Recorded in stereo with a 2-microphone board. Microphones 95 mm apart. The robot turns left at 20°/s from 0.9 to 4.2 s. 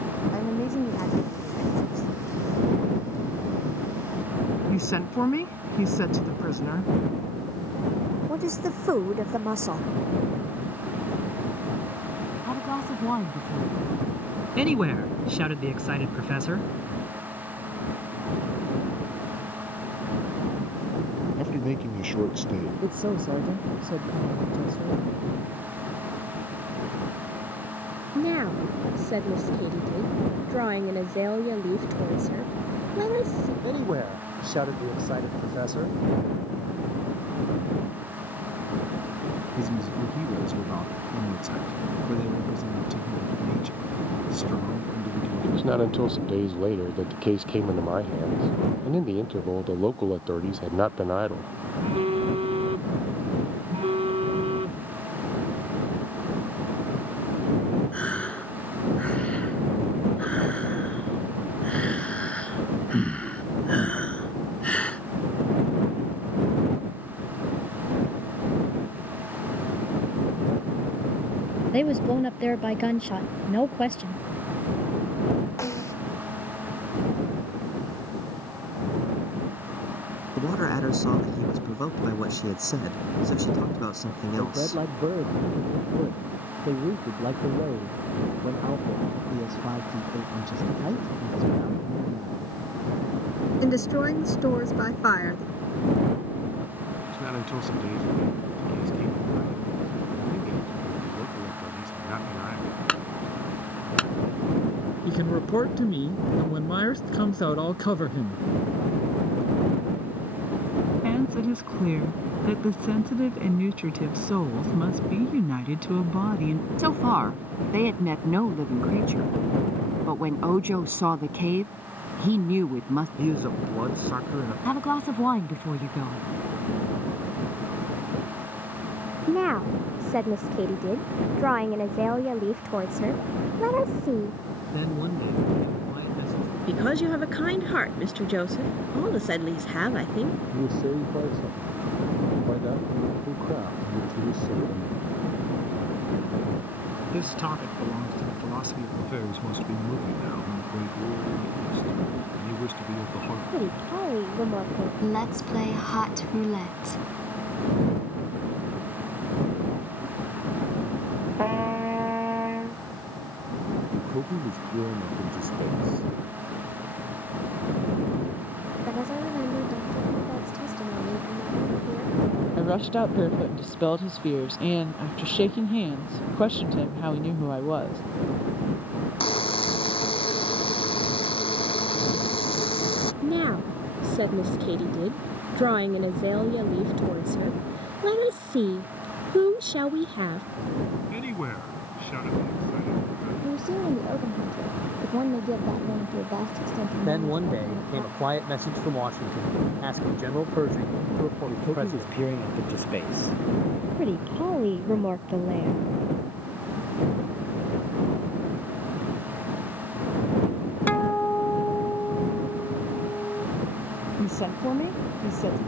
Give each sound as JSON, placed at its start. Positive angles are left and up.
{"t": 0.3, "sound": "a woman speaking", "side_deg": 30}
{"t": 4.7, "sound": "a woman speaking", "side_deg": 35}
{"t": 8.3, "sound": "a woman speaking", "side_deg": -30}
{"t": 12.4, "sound": "a woman speaking", "side_deg": 25}
{"t": 14.6, "sound": "a man speaking", "side_deg": -10}
{"t": 21.4, "sound": "a man speaking", "side_deg": -10}
{"t": 22.8, "sound": "a woman speaking", "side_deg": -60}
{"t": 28.1, "sound": "a woman speaking", "side_deg": -40}
{"t": 33.6, "sound": "a man speaking", "side_deg": -55}
{"t": 39.6, "sound": "a man speaking", "side_deg": -10}
{"t": 45.4, "sound": "a man speaking", "side_deg": -10}
{"t": 51.8, "sound": "a phone buzzing", "side_deg": -85}
{"t": 57.9, "sound": "a gasp", "side_deg": 15}
{"t": 71.7, "sound": "a woman speaking", "side_deg": 10}
{"t": 75.6, "sound": "a snare drum", "side_deg": 30}
{"t": 80.4, "sound": "a man speaking", "side_deg": 40}
{"t": 84.3, "sound": "a man speaking", "side_deg": -75}
{"t": 89.3, "sound": "a man speaking", "side_deg": -40}
{"t": 93.6, "sound": "a woman speaking", "side_deg": 35}
{"t": 97.0, "sound": "a man speaking", "side_deg": 0}
{"t": 102.9, "sound": "a clunk", "side_deg": 10}
{"t": 105.1, "sound": "a man speaking", "side_deg": 50}
{"t": 111.0, "sound": "a woman speaking", "side_deg": -15}
{"t": 116.8, "sound": "a woman speaking", "side_deg": -25}
{"t": 123.2, "sound": "a man speaking", "side_deg": -20}
{"t": 124.7, "sound": "a woman speaking", "side_deg": 20}
{"t": 129.3, "sound": "a woman speaking", "side_deg": -10}
{"t": 134.7, "sound": "a man speaking", "side_deg": 35}
{"t": 136.7, "sound": "a woman speaking", "side_deg": 5}
{"t": 140.5, "sound": "a man speaking", "side_deg": -55}
{"t": 147.0, "sound": "a man speaking", "side_deg": -15}
{"t": 149.0, "sound": "a man speaking", "side_deg": 20}
{"t": 153.5, "sound": "a woman speaking", "side_deg": -20}
{"t": 155.0, "sound": "a woman speaking", "side_deg": 10}
{"t": 161.4, "sound": "a trumpet", "side_deg": -25}
{"t": 163.9, "sound": "a man speaking", "side_deg": -70}
{"t": 168.9, "sound": "a woman speaking", "side_deg": -10}
{"t": 172.6, "sound": "a woman speaking", "side_deg": 15}
{"t": 179.2, "sound": "a buzzer", "side_deg": 75}
{"t": 183.2, "sound": "a woman speaking", "side_deg": -55}
{"t": 191.1, "sound": "a man speaking", "side_deg": 20}
{"t": 193.4, "sound": "a woman speaking", "side_deg": -50}
{"t": 197.1, "sound": "a man speaking", "side_deg": -20}
{"t": 201.5, "sound": "a man speaking", "side_deg": 20}
{"t": 204.0, "sound": "a woman speaking", "side_deg": -15}
{"t": 210.9, "sound": "a guitar", "side_deg": 20}
{"t": 214.2, "sound": "a woman speaking", "side_deg": 30}